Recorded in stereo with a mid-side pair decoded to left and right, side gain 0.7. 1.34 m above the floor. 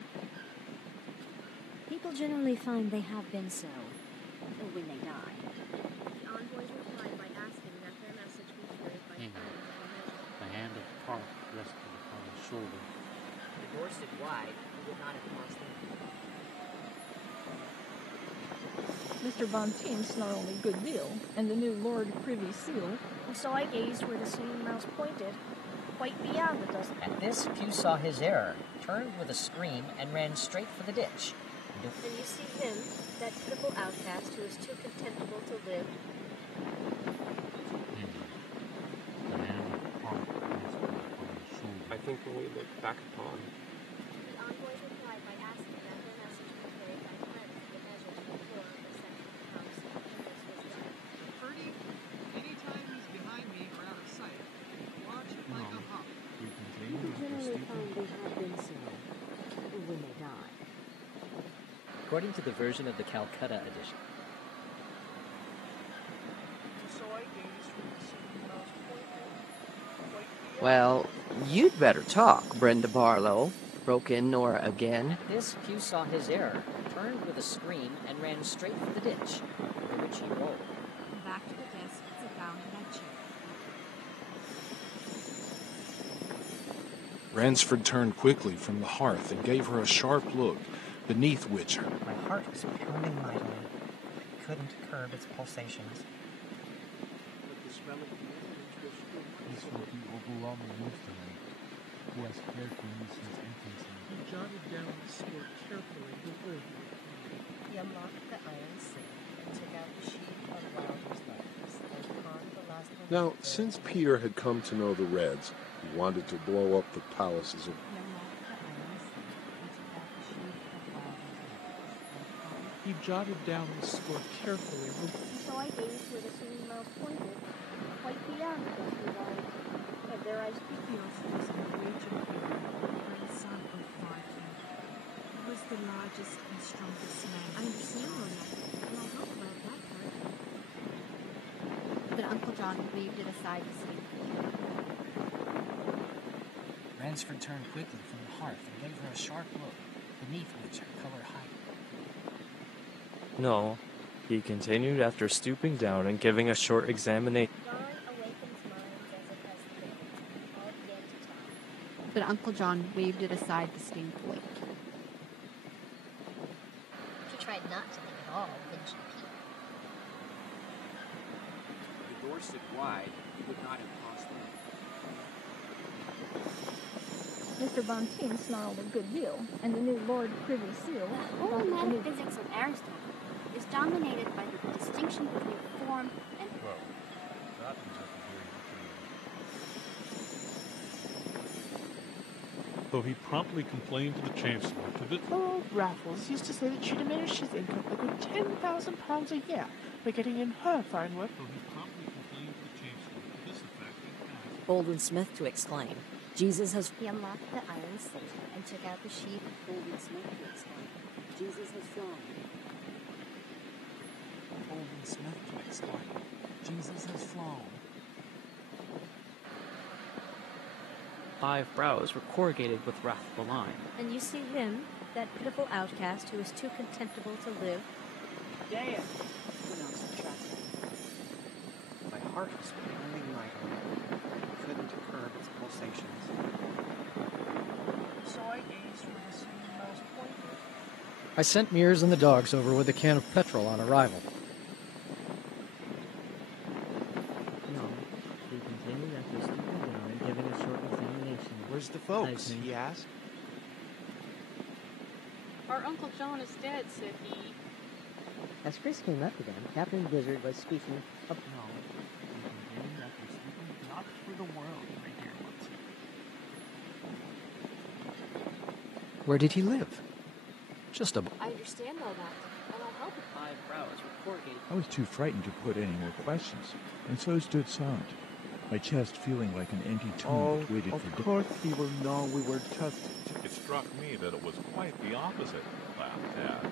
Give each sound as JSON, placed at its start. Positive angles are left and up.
{"t": 1.9, "sound": "a woman speaking", "azimuth_deg": 35}
{"t": 6.1, "sound": "a woman speaking", "azimuth_deg": -40}
{"t": 9.2, "sound": "a man speaking", "azimuth_deg": -20}
{"t": 13.6, "sound": "a man speaking", "azimuth_deg": -35}
{"t": 19.2, "sound": "a woman speaking", "azimuth_deg": 5}
{"t": 23.3, "sound": "a woman speaking", "azimuth_deg": 10}
{"t": 27.0, "sound": "a man speaking", "azimuth_deg": 35}
{"t": 32.0, "sound": "a woman speaking", "azimuth_deg": 5}
{"t": 37.9, "sound": "a man speaking", "azimuth_deg": -25}
{"t": 41.9, "sound": "a man speaking", "azimuth_deg": -30}
{"t": 44.3, "sound": "a woman speaking", "azimuth_deg": -70}
{"t": 51.2, "sound": "a woman speaking", "azimuth_deg": -55}
{"t": 55.5, "sound": "a man speaking", "azimuth_deg": -35}
{"t": 56.9, "sound": "a woman speaking", "azimuth_deg": 15}
{"t": 62.1, "sound": "a man speaking", "azimuth_deg": 60}
{"t": 66.8, "sound": "a woman speaking", "azimuth_deg": 0}
{"t": 70.6, "sound": "a woman speaking", "azimuth_deg": -10}
{"t": 75.1, "sound": "a man speaking", "azimuth_deg": 60}
{"t": 81.1, "sound": "a woman speaking", "azimuth_deg": -15}
{"t": 87.3, "sound": "a man speaking", "azimuth_deg": 40}
{"t": 92.0, "sound": "a man speaking", "azimuth_deg": -15}
{"t": 97.5, "sound": "a woman speaking", "azimuth_deg": -55}
{"t": 99.5, "sound": "a man speaking", "azimuth_deg": -25}
{"t": 104.1, "sound": "a woman speaking", "azimuth_deg": -35}
{"t": 107.7, "sound": "a woman speaking", "azimuth_deg": 50}
{"t": 113.1, "sound": "a man speaking", "azimuth_deg": 35}
{"t": 117.9, "sound": "a woman speaking", "azimuth_deg": -25}
{"t": 122.8, "sound": "a woman speaking", "azimuth_deg": 50}
{"t": 125.3, "sound": "a woman speaking", "azimuth_deg": 0}
{"t": 130.7, "sound": "a woman speaking", "azimuth_deg": 65}
{"t": 137.5, "sound": "a woman speaking", "azimuth_deg": 50}
{"t": 142.2, "sound": "a woman speaking", "azimuth_deg": 55}
{"t": 147.0, "sound": "a man speaking", "azimuth_deg": 5}
{"t": 153.4, "sound": "a man speaking", "azimuth_deg": 10}
{"t": 157.6, "sound": "a woman speaking", "azimuth_deg": -65}
{"t": 162.2, "sound": "a woman speaking", "azimuth_deg": -45}
{"t": 167.3, "sound": "a woman speaking", "azimuth_deg": -30}
{"t": 172.0, "sound": "a man speaking", "azimuth_deg": 65}
{"t": 177.6, "sound": "a woman speaking", "azimuth_deg": 10}
{"t": 181.1, "sound": "a woman speaking", "azimuth_deg": -45}
{"t": 186.6, "sound": "a man speaking", "azimuth_deg": -45}
{"t": 192.9, "sound": "a man speaking", "azimuth_deg": 25}
{"t": 195.3, "sound": "a woman speaking", "azimuth_deg": 25}
{"t": 201.4, "sound": "a man speaking", "azimuth_deg": -5}
{"t": 204.7, "sound": "a woman speaking", "azimuth_deg": -45}
{"t": 207.0, "sound": "a woman speaking", "azimuth_deg": -35}
{"t": 209.7, "sound": "a woman speaking", "azimuth_deg": -5}
{"t": 214.7, "sound": "a woman speaking", "azimuth_deg": 15}
{"t": 221.4, "sound": "a woman speaking", "azimuth_deg": -65}
{"t": 224.0, "sound": "a woman speaking", "azimuth_deg": 35}
{"t": 228.7, "sound": "a woman speaking", "azimuth_deg": -20}
{"t": 232.1, "sound": "a man speaking", "azimuth_deg": -35}
{"t": 238.2, "sound": "a woman speaking", "azimuth_deg": -5}
{"t": 241.4, "sound": "a man speaking", "azimuth_deg": 60}
{"t": 247.7, "sound": "a man speaking", "azimuth_deg": 50}
{"t": 251.7, "sound": "a man speaking", "azimuth_deg": 40}
{"t": 255.7, "sound": "a woman speaking", "azimuth_deg": 35}
{"t": 258.6, "sound": "a man speaking", "azimuth_deg": 65}
{"t": 261.5, "sound": "a man speaking", "azimuth_deg": -50}
{"t": 263.8, "sound": "a man speaking", "azimuth_deg": -10}
{"t": 269.3, "sound": "a man speaking", "azimuth_deg": 15}
{"t": 271.4, "sound": "a woman speaking", "azimuth_deg": 15}
{"t": 273.3, "sound": "a woman speaking", "azimuth_deg": 45}
{"t": 274.7, "sound": "a man speaking", "azimuth_deg": 20}
{"t": 280.2, "sound": "a man speaking", "azimuth_deg": 15}
{"t": 283.4, "sound": "a man speaking", "azimuth_deg": -70}